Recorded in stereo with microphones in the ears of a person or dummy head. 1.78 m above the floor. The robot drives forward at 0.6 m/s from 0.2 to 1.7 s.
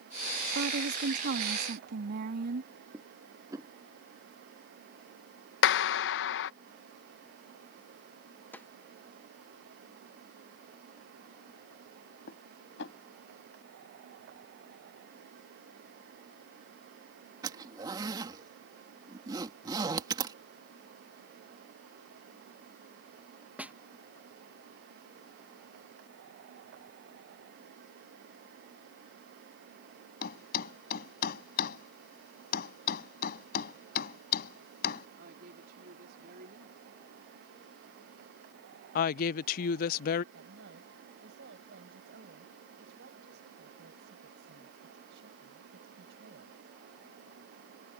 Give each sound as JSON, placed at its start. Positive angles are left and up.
{"t": 0.6, "sound": "a woman speaking", "side_deg": -60}
{"t": 2.9, "sound": "dishes clattering", "side_deg": -25}
{"t": 5.6, "sound": "a clap", "side_deg": 65}
{"t": 8.5, "sound": "a snare drum", "side_deg": 10}
{"t": 12.3, "sound": "dishes clattering", "side_deg": 65}
{"t": 17.4, "sound": "a zipper", "side_deg": -25}
{"t": 23.6, "sound": "a snare drum", "side_deg": -5}
{"t": 30.2, "sound": "a thud", "side_deg": 50}
{"t": 35.2, "sound": "a woman speaking", "side_deg": -60}
{"t": 39.0, "sound": "a woman speaking", "side_deg": 45}
{"t": 40.3, "sound": "a woman speaking", "side_deg": -75}